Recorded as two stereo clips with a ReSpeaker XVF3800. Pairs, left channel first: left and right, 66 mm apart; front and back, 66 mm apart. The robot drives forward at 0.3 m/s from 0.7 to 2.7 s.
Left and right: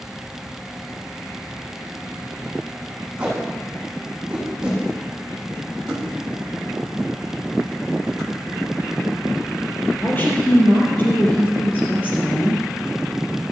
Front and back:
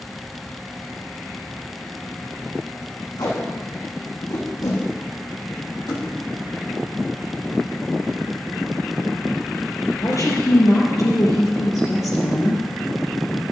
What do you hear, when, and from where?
3.2 s tape being pulled: 15° right, 5 m
10.0 s a woman speaking: 30° left, 4 m